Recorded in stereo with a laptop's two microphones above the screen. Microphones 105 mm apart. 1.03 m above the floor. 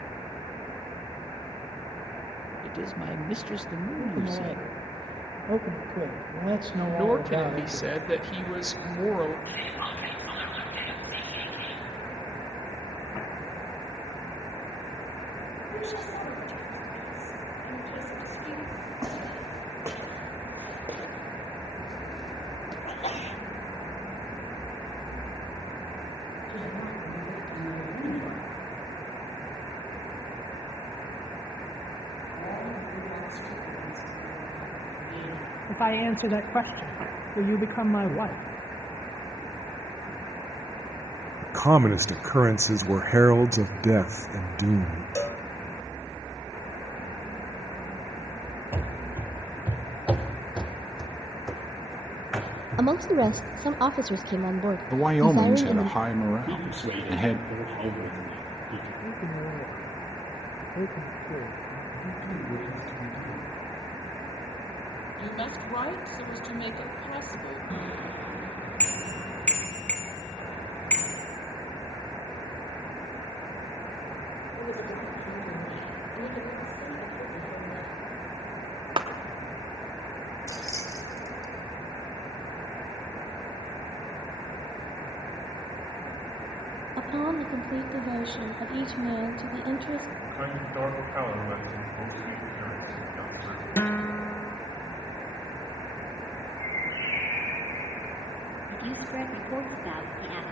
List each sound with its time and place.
2.6 s a man speaking: 5° right (ahead or behind), 0.5 m
4.0 s a man speaking: 45° right (ahead or behind), 1.6 m
6.9 s a woman speaking: centre (ahead or behind), 1.2 m
9.4 s whispering: 15° left (ahead or behind), 4 m
15.7 s a woman speaking: 75° left (ahead or behind), 5.5 m
18.7 s footsteps: 30° right (ahead or behind), 3.5 m; by 22.8 s 5° left (ahead or behind), 2.5 m
22.9 s a sneeze: 80° left, 2.0 m
26.5 s a woman speaking: 45° left (ahead or behind), 6 m
32.4 s a woman speaking: 75° left (ahead or behind), 9 m
35.7 s a woman speaking: 20° left (ahead or behind), 0.9 m
41.4 s a man speaking: 25° right (ahead or behind), 0.6 m
45.1 s a cowbell: 25° left (ahead or behind), 0.7 m
48.7 s running footsteps: 25° right (ahead or behind), 1.2 m; by 53.8 s 5° right (ahead or behind), 5.5 m
52.8 s a woman speaking: 40° right (ahead or behind), 0.6 m
54.9 s a man speaking: centre (ahead or behind), 1.1 m
56.5 s a man speaking: 75° right (ahead or behind), 1.7 m
59.0 s a man speaking: 45° left (ahead or behind), 0.8 m
61.9 s a man speaking: 75° left (ahead or behind), 8.5 m
65.2 s a woman speaking: 60° left (ahead or behind), 2.5 m
67.7 s a bicycle bell: 15° left (ahead or behind), 7 m
74.6 s a woman speaking: 70° left (ahead or behind), 3.5 m
79.0 s a clap: 50° right (ahead or behind), 1.4 m
80.5 s keys jangling: 30° left (ahead or behind), 3.5 m
87.0 s a woman speaking: 50° right (ahead or behind), 2 m
90.2 s a man speaking: 25° right (ahead or behind), 6.5 m
93.8 s a guitar: 20° left (ahead or behind), 0.8 m
96.6 s a bird: 30° left (ahead or behind), 5 m
98.7 s a woman speaking: 15° right (ahead or behind), 2 m